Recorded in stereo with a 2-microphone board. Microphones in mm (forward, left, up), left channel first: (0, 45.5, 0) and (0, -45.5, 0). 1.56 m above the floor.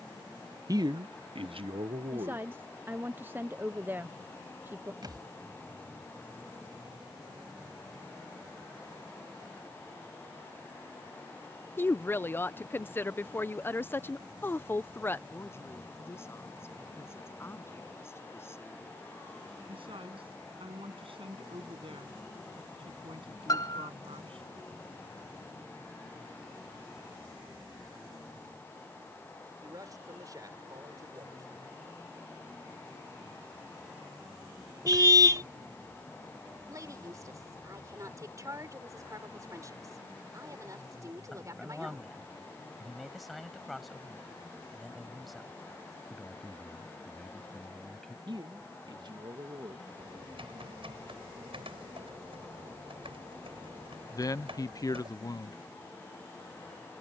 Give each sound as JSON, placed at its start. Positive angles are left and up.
{"t": 0.7, "sound": "a man speaking", "side_deg": -40}
{"t": 2.1, "sound": "a woman speaking", "side_deg": -25}
{"t": 5.0, "sound": "a thud", "side_deg": -50}
{"t": 11.8, "sound": "a woman speaking", "side_deg": 25}
{"t": 15.3, "sound": "a woman speaking", "side_deg": 30}
{"t": 19.7, "sound": "a woman speaking", "side_deg": -80}
{"t": 23.5, "sound": "a piano", "side_deg": 40}
{"t": 29.6, "sound": "a man speaking", "side_deg": -45}
{"t": 34.9, "sound": "a car horn", "side_deg": -45}
{"t": 36.7, "sound": "a woman speaking", "side_deg": -40}
{"t": 41.3, "sound": "a man speaking", "side_deg": 0}
{"t": 46.1, "sound": "a man speaking", "side_deg": 10}
{"t": 48.3, "sound": "a man speaking", "side_deg": -55}
{"t": 50.0, "sound": "typing on a keyboard", "side_deg": -85}
{"t": 54.1, "sound": "a man speaking", "side_deg": 40}